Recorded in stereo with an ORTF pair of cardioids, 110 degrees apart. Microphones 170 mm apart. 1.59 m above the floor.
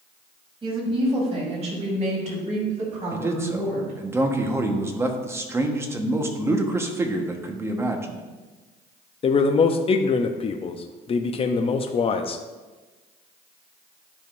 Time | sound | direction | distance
0.6 | a woman speaking | 30° right | 3.5 m
3.1 | a man speaking | 15° right | 1.2 m
9.2 | a man speaking | 35° left | 0.6 m